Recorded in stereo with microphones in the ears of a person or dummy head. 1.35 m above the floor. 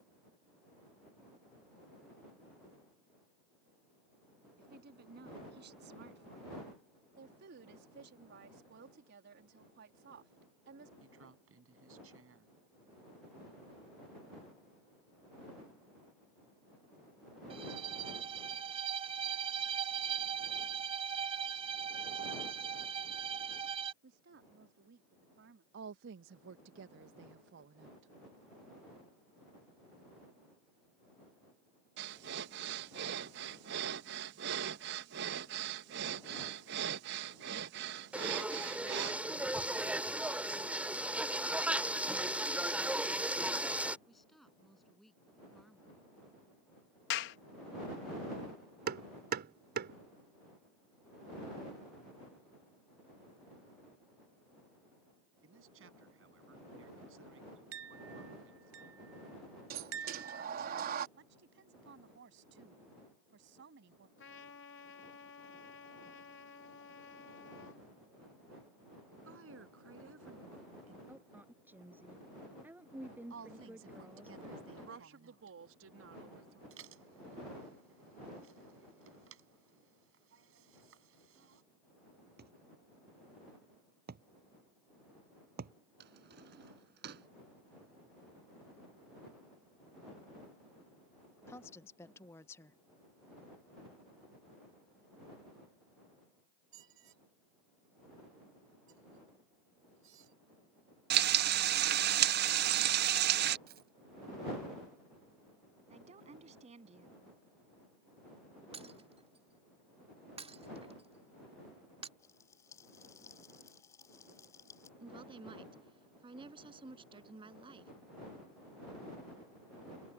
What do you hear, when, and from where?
4.6 s a woman speaking: 60° right (ahead or behind); by 6.5 s 70° right (ahead or behind)
7.2 s a woman speaking: 65° right (ahead or behind)
11.0 s a woman speaking: 85° right
17.5 s a violin: 30° right (ahead or behind)
24.0 s a woman speaking: 75° right (ahead or behind)
25.7 s a woman speaking: 75° right (ahead or behind)
32.0 s breathing: 70° right (ahead or behind)
38.1 s frying: 5° right (ahead or behind)
44.1 s a woman speaking: centre (ahead or behind)
47.1 s a clap: 70° left (ahead or behind)
48.9 s hammering: 60° right (ahead or behind)
55.4 s a man speaking: 80° right
57.7 s a clink: 90° right
59.7 s a sliding door: 55° right (ahead or behind)
61.2 s a woman speaking: 70° right (ahead or behind)
64.2 s a trumpet: 80° left
69.2 s a woman speaking: 85° right
71.1 s a woman speaking: 10° right (ahead or behind)
73.3 s a woman speaking: 80° right
74.8 s a woman speaking: 85° right
76.7 s dishes clattering: 80° right
82.4 s a thud: 55° right (ahead or behind)
86.0 s a drawer: 65° right (ahead or behind)
91.5 s a woman speaking: 15° left (ahead or behind)
96.7 s a squeak: 80° right
101.1 s frying: 55° right (ahead or behind)
103.7 s a dropped coin: 60° right (ahead or behind)
105.9 s a woman speaking: 40° right (ahead or behind)
108.7 s breaking glass: 30° right (ahead or behind)
112.2 s a pop: 20° left (ahead or behind)
115.0 s a woman speaking: 30° right (ahead or behind)